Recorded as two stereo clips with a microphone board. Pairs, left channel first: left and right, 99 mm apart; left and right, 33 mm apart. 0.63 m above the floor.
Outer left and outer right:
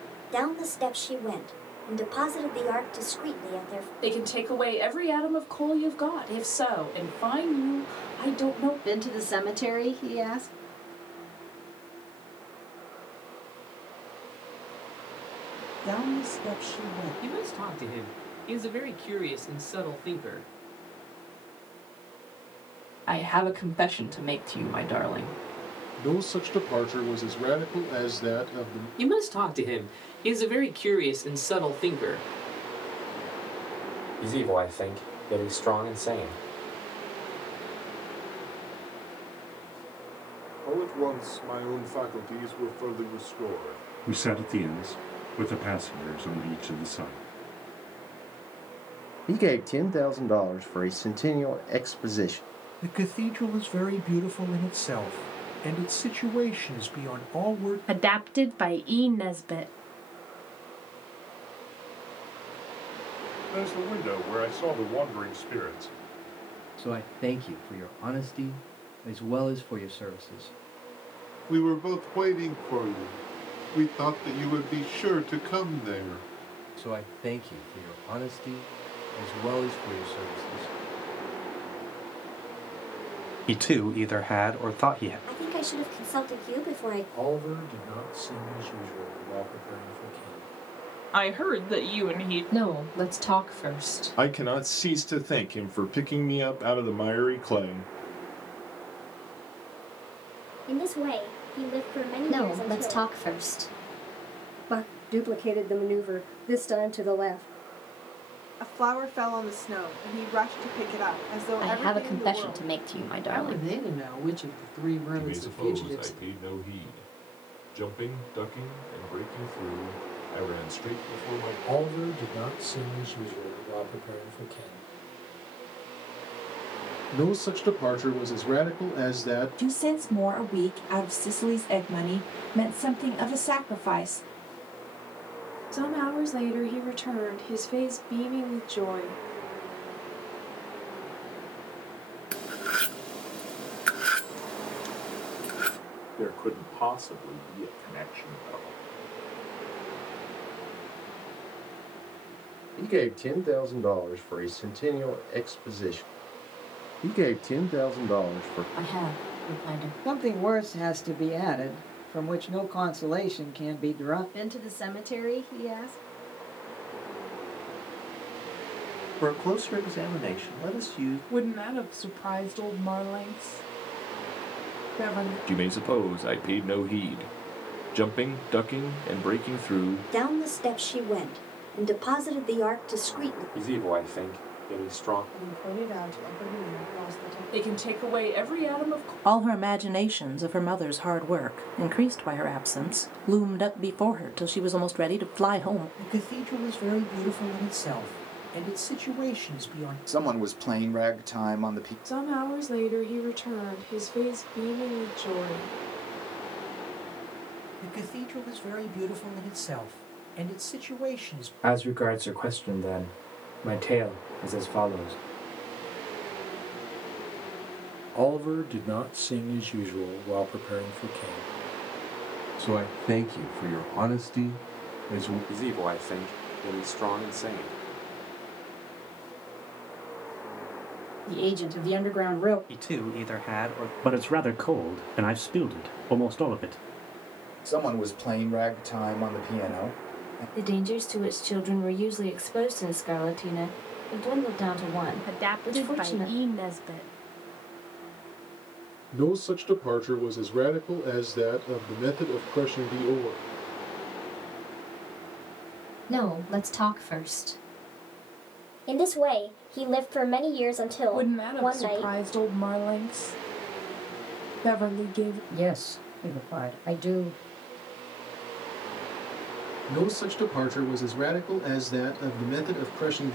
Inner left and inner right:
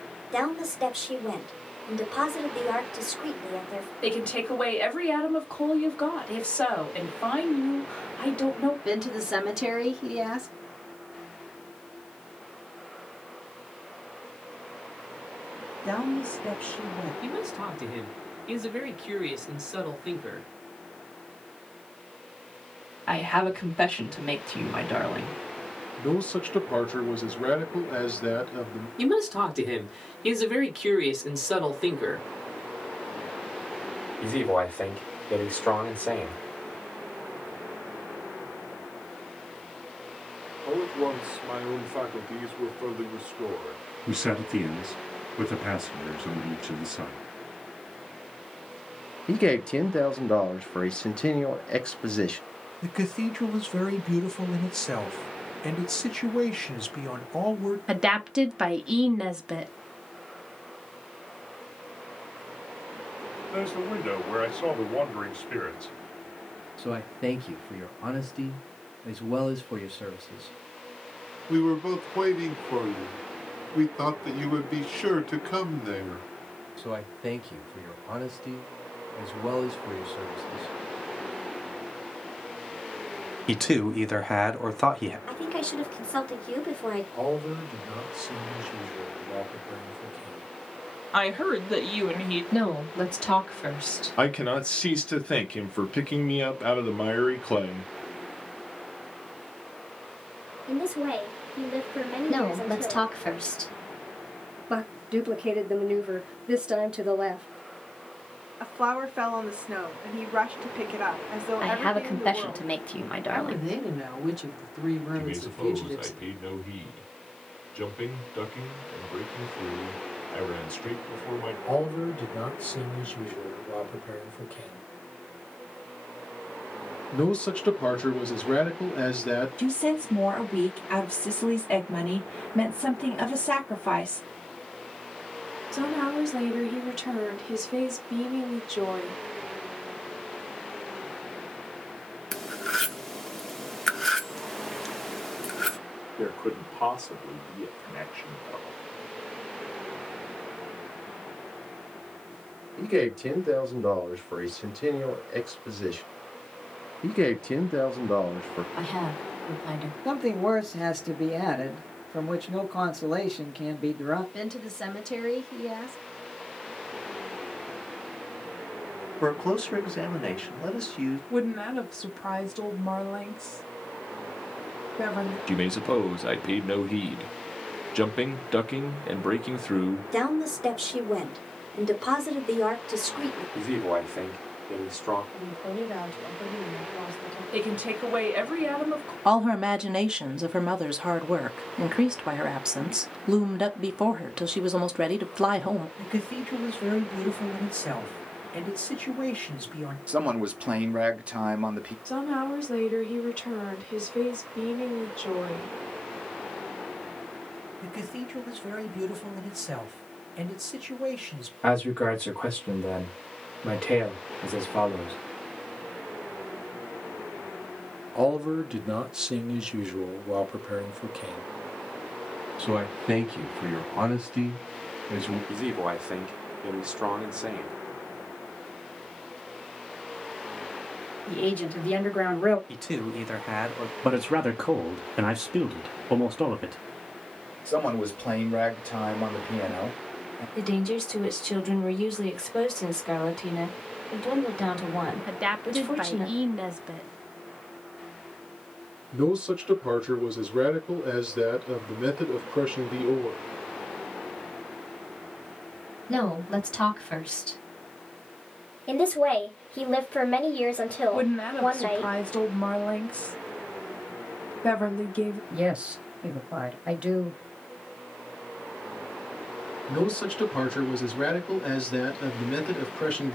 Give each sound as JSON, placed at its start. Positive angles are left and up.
{"t": 0.3, "sound": "a woman speaking", "side_deg": 0, "distance_m": 1.8}
{"t": 4.0, "sound": "a woman speaking", "side_deg": 40, "distance_m": 1.6}
{"t": 8.8, "sound": "a woman speaking", "side_deg": -10, "distance_m": 1.0}
{"t": 15.8, "sound": "a woman speaking", "side_deg": 50, "distance_m": 1.7}
{"t": 17.2, "sound": "a man speaking", "side_deg": -10, "distance_m": 2.0}
{"t": 23.1, "sound": "a woman speaking", "side_deg": 30, "distance_m": 1.9}
{"t": 26.0, "sound": "a man speaking", "side_deg": 45, "distance_m": 0.8}
{"t": 29.0, "sound": "a man speaking", "side_deg": 5, "distance_m": 1.6}
{"t": 34.2, "sound": "a man speaking", "side_deg": 40, "distance_m": 1.9}
{"t": 40.6, "sound": "a man speaking", "side_deg": -35, "distance_m": 0.9}
{"t": 44.1, "sound": "a man speaking", "side_deg": -10, "distance_m": 2.0}
{"t": 49.3, "sound": "a man speaking", "side_deg": 30, "distance_m": 0.6}
{"t": 52.8, "sound": "a man speaking", "side_deg": 20, "distance_m": 0.7}
{"t": 57.9, "sound": "a woman speaking", "side_deg": -20, "distance_m": 0.7}
{"t": 63.5, "sound": "a man speaking", "side_deg": 35, "distance_m": 1.1}
{"t": 66.8, "sound": "a man speaking", "side_deg": 10, "distance_m": 0.6}
{"t": 71.5, "sound": "a man speaking", "side_deg": 10, "distance_m": 1.1}
{"t": 76.8, "sound": "a man speaking", "side_deg": 0, "distance_m": 1.7}
{"t": 83.5, "sound": "a man speaking", "side_deg": 15, "distance_m": 0.6}
{"t": 85.3, "sound": "a woman speaking", "side_deg": 40, "distance_m": 1.4}
{"t": 87.1, "sound": "a man speaking", "side_deg": -15, "distance_m": 1.2}
{"t": 91.1, "sound": "a woman speaking", "side_deg": 10, "distance_m": 0.6}
{"t": 92.5, "sound": "a woman speaking", "side_deg": 35, "distance_m": 1.3}
{"t": 94.2, "sound": "a man speaking", "side_deg": 35, "distance_m": 0.8}
{"t": 100.7, "sound": "a woman speaking", "side_deg": -20, "distance_m": 1.1}
{"t": 102.3, "sound": "a woman speaking", "side_deg": 30, "distance_m": 1.0}
{"t": 104.7, "sound": "a woman speaking", "side_deg": -25, "distance_m": 0.8}
{"t": 108.6, "sound": "a woman speaking", "side_deg": -35, "distance_m": 0.7}
{"t": 111.6, "sound": "a woman speaking", "side_deg": 45, "distance_m": 0.8}
{"t": 113.3, "sound": "a woman speaking", "side_deg": 0, "distance_m": 1.3}
{"t": 115.2, "sound": "a man speaking", "side_deg": 35, "distance_m": 2.5}
{"t": 121.7, "sound": "a man speaking", "side_deg": 60, "distance_m": 1.3}
{"t": 127.1, "sound": "a man speaking", "side_deg": 35, "distance_m": 0.8}
{"t": 129.6, "sound": "a woman speaking", "side_deg": 40, "distance_m": 1.4}
{"t": 135.7, "sound": "a woman speaking", "side_deg": 5, "distance_m": 1.5}
{"t": 142.3, "sound": "cutlery clinking", "side_deg": 10, "distance_m": 0.5}
{"t": 146.2, "sound": "a man speaking", "side_deg": 20, "distance_m": 1.6}
{"t": 152.8, "sound": "a man speaking", "side_deg": 10, "distance_m": 1.7}
{"t": 157.0, "sound": "a man speaking", "side_deg": 30, "distance_m": 0.6}
{"t": 158.7, "sound": "a woman speaking", "side_deg": 20, "distance_m": 1.5}
{"t": 160.1, "sound": "a man speaking", "side_deg": 5, "distance_m": 0.7}
{"t": 164.3, "sound": "a woman speaking", "side_deg": 20, "distance_m": 0.9}
{"t": 169.2, "sound": "a man speaking", "side_deg": 25, "distance_m": 1.0}
{"t": 171.3, "sound": "a woman speaking", "side_deg": 15, "distance_m": 1.1}
{"t": 175.5, "sound": "a man speaking", "side_deg": 20, "distance_m": 0.6}
{"t": 180.1, "sound": "a woman speaking", "side_deg": 5, "distance_m": 1.7}
{"t": 183.6, "sound": "a man speaking", "side_deg": 5, "distance_m": 1.2}
{"t": 185.3, "sound": "a woman speaking", "side_deg": 35, "distance_m": 1.7}
{"t": 187.5, "sound": "a woman speaking", "side_deg": -45, "distance_m": 0.9}
{"t": 189.2, "sound": "a woman speaking", "side_deg": -20, "distance_m": 0.6}
{"t": 196.0, "sound": "a man speaking", "side_deg": 35, "distance_m": 1.4}
{"t": 200.1, "sound": "a man speaking", "side_deg": -40, "distance_m": 0.6}
{"t": 202.1, "sound": "a woman speaking", "side_deg": 35, "distance_m": 2.0}
{"t": 207.8, "sound": "a man speaking", "side_deg": 0, "distance_m": 1.3}
{"t": 211.6, "sound": "a man speaking", "side_deg": 25, "distance_m": 1.1}
{"t": 218.2, "sound": "a man speaking", "side_deg": -20, "distance_m": 0.6}
{"t": 222.6, "sound": "a man speaking", "side_deg": -30, "distance_m": 1.3}
{"t": 225.5, "sound": "a man speaking", "side_deg": -30, "distance_m": 0.8}
{"t": 231.3, "sound": "a woman speaking", "side_deg": 45, "distance_m": 1.3}
{"t": 232.7, "sound": "a man speaking", "side_deg": 10, "distance_m": 0.6}
{"t": 234.0, "sound": "a man speaking", "side_deg": -10, "distance_m": 0.5}
{"t": 237.7, "sound": "a man speaking", "side_deg": 35, "distance_m": 1.9}
{"t": 240.6, "sound": "a woman speaking", "side_deg": 15, "distance_m": 1.7}
{"t": 245.3, "sound": "a woman speaking", "side_deg": -25, "distance_m": 0.5}
{"t": 249.1, "sound": "a man speaking", "side_deg": -20, "distance_m": 1.1}
{"t": 256.1, "sound": "a woman speaking", "side_deg": 30, "distance_m": 1.8}
{"t": 258.9, "sound": "a woman speaking", "side_deg": 45, "distance_m": 1.3}
{"t": 261.1, "sound": "a woman speaking", "side_deg": 50, "distance_m": 0.9}
{"t": 265.5, "sound": "a woman speaking", "side_deg": -35, "distance_m": 1.0}
{"t": 269.9, "sound": "a man speaking", "side_deg": 35, "distance_m": 1.9}